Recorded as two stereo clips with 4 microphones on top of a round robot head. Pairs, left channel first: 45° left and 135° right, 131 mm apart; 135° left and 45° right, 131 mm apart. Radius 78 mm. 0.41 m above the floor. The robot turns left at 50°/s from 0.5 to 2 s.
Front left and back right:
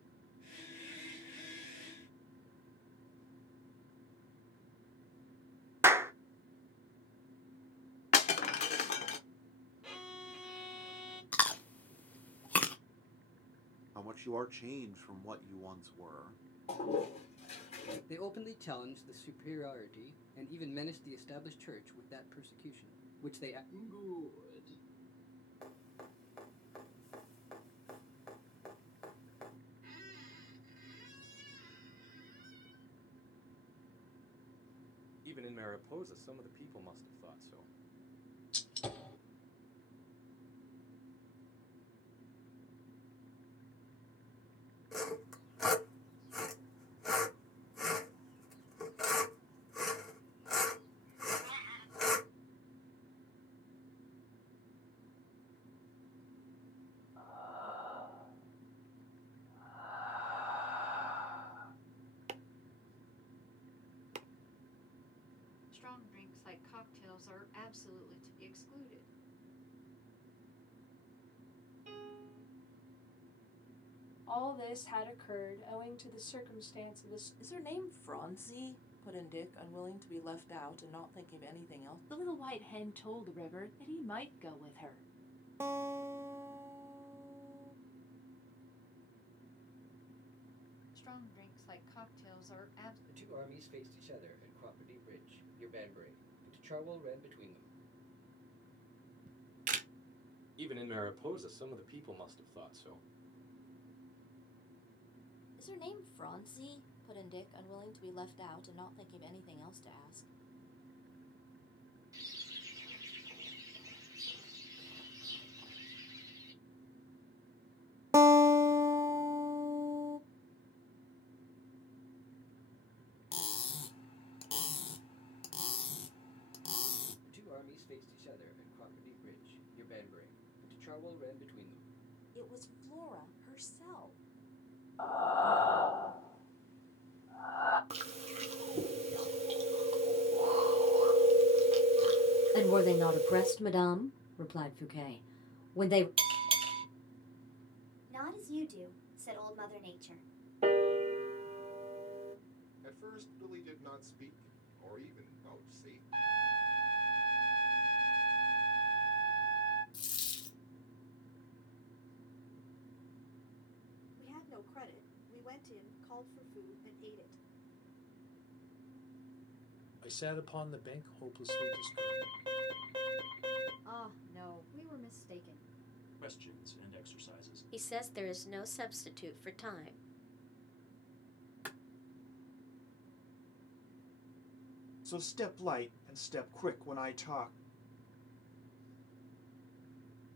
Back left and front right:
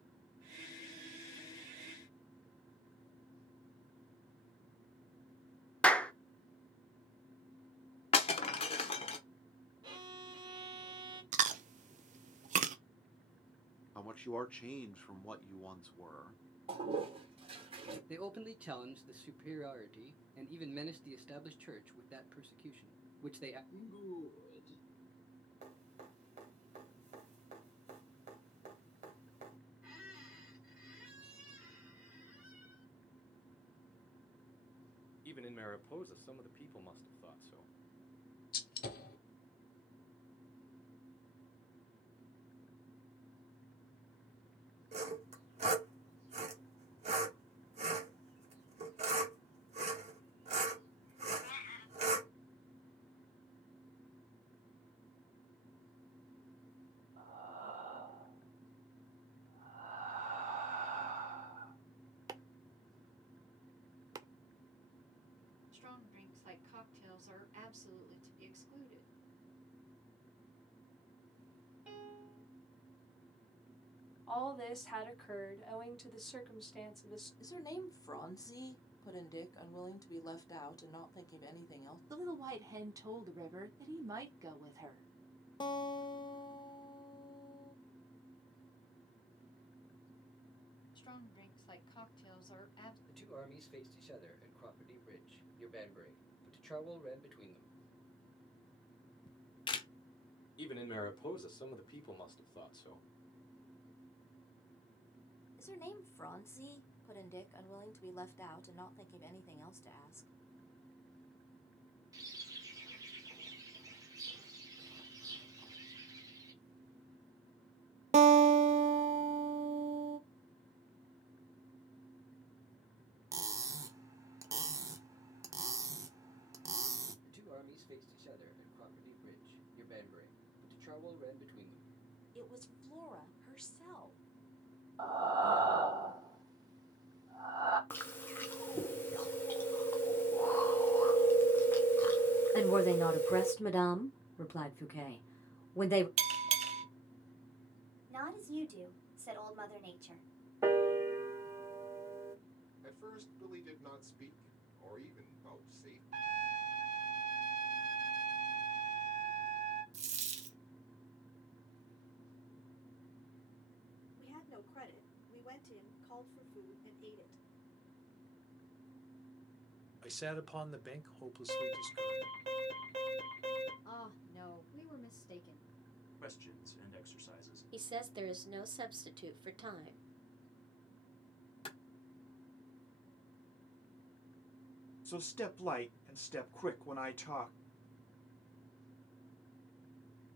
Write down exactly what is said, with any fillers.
How much you are changed from what you once were. They openly challenged the superiority and even menaced the established church with that persecution, which they... Good. Even in Mariposa, some of the people must have thought so. Strong drinks like cocktails are absolutely to be excluded. All this had occurred owing to the circumstance of this. Is her name Francie? Put in Dick, unwilling to be left out and not thinking of anything else. The little white hen told the river that he might go with her. Strong drinks like cocktails are ab- The two armies faced each other at Crawfordy Bridge, near Banbury, but the Charwell ran between them. Even in Mariposa, some of the people must have thought so. Is her name Francie? Put in Dick, unwilling to be left out and not thinking of anything else to ask. Armies faced each other at Crawfordy Bridge, near Banbury, but the Charwell ran between them. It was Flora herself. And were they not oppressed, madame? Replied Fouquet. When they... Not as you do, said Old Mother Nature. At first, Billy did not speak, or even vouchsafe. No credit. We went in, called for food, and ate it. I sat upon the bank, hopelessly discouraged. Ah, no, we were mistaken. Questions and exercises. He says there is no substitute for time. So step light and step quick when I talk.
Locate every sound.
5.8 s a clap: 160° right, 0.6 m
8.1 s breaking glass: 85° left, 0.9 m
9.8 s a violin: 50° right, 1.3 m
11.3 s chewing: 30° right, 0.7 m
13.9 s a man speaking: 160° right, 0.8 m
16.7 s a toilet flushing: 5° left, 1.2 m
18.1 s a man speaking: 20° left, 0.8 m
23.7 s a woman speaking: 125° left, 1.4 m
25.6 s dripping: 40° right, 2.5 m
29.8 s a squeak: 125° right, 2.5 m
35.2 s a man speaking: 165° right, 0.8 m
38.5 s a gunshot: 130° left, 0.9 m
44.9 s sawing: 45° right, 2 m
51.4 s a cat meowing: 165° left, 1.1 m
57.2 s breathing: 55° right, 1.8 m
62.3 s chopping: 105° right, 0.5 m
65.7 s a woman speaking: 35° right, 2.5 m
71.9 s a piano: 120° right, 2.5 m
74.3 s a woman speaking: 45° left, 1.5 m
77.4 s a woman speaking: 100° left, 1.0 m
82.1 s a woman speaking: 15° right, 1.2 m
85.6 s a guitar: 165° left, 0.6 m
91.0 s a woman speaking: 95° left, 1.4 m
93.1 s a man speaking: 135° right, 2 m
99.3 s a camera shutter: 170° right, 0.6 m
100.6 s a man speaking: 175° left, 1.8 m
105.6 s a woman speaking: 75° left, 1.1 m
112.1 s a bird: 90° right, 1.4 m
118.1 s a guitar: 70° right, 0.7 m
123.3 s cutlery clinking: 15° left, 0.9 m
127.2 s a man speaking: 5° right, 1.3 m
132.3 s a woman speaking: 60° left, 1.4 m
135.0 s breathing: 10° right, 1.2 m
137.9 s chewing: 155° right, 0.9 m
142.5 s a woman speaking: 75° left, 1.0 m
146.2 s a bell: 85° right, 0.7 m
148.1 s a woman speaking: 115° right, 2.5 m
150.6 s a piano: 110° right, 0.9 m
152.8 s a man speaking: 115° right, 2.5 m
156.1 s a trumpet: 85° right, 0.7 m
159.9 s a dropped coin: 10° right, 1.0 m
164.2 s a woman speaking: 90° left, 1.3 m
170.0 s a man speaking: 45° left, 0.9 m
171.5 s an alarm: 80° right, 1.6 m
173.8 s a woman speaking: 170° left, 1.0 m
176.2 s a man speaking: 75° left, 1.7 m
177.7 s a woman speaking: 45° right, 1.0 m
181.7 s a clap: 150° left, 1.3 m
185.1 s a man speaking: 75° left, 0.9 m